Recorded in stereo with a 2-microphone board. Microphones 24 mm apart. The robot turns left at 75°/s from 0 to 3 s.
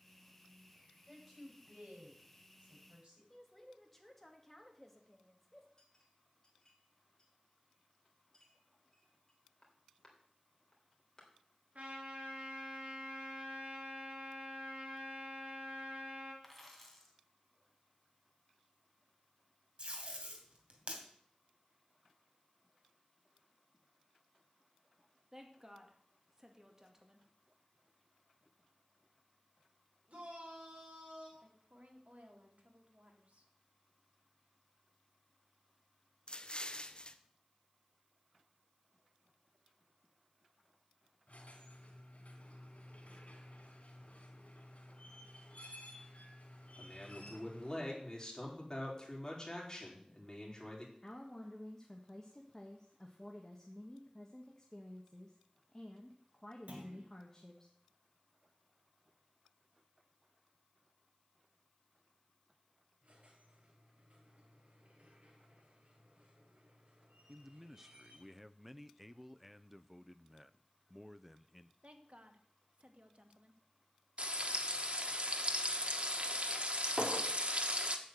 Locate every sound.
1.1 s a woman speaking: 10° left (ahead or behind), 7 m; by 3.2 s 45° right (ahead or behind), 7 m
3.3 s a woman speaking: 10° left (ahead or behind), 2 m
5.8 s a clink: 30° left (ahead or behind), 3.5 m
11.8 s a trumpet: 80° right, 4.5 m
16.4 s a dropped coin: centre (ahead or behind), 2.5 m
19.8 s tape being pulled: 50° right (ahead or behind), 3 m
25.3 s a woman speaking: 20° right (ahead or behind), 2 m
30.1 s a shout: 75° right (ahead or behind), 5 m
31.4 s a woman speaking: 75° right (ahead or behind), 2.5 m
36.3 s an explosion: 40° left (ahead or behind), 0.8 m
41.3 s a squeak: 65° left (ahead or behind), 2.5 m
46.8 s a man speaking: 25° left (ahead or behind), 4.5 m
51.0 s a woman speaking: 20° left (ahead or behind), 1.4 m
56.7 s a clunk: 70° right (ahead or behind), 3.5 m
63.0 s a squeak: 60° right (ahead or behind), 3 m
67.3 s a man speaking: 5° right (ahead or behind), 0.5 m
71.8 s a woman speaking: 60° right (ahead or behind), 1.5 m
74.2 s frying: 60° right (ahead or behind), 1.2 m
77.0 s a clink: 5° right (ahead or behind), 2 m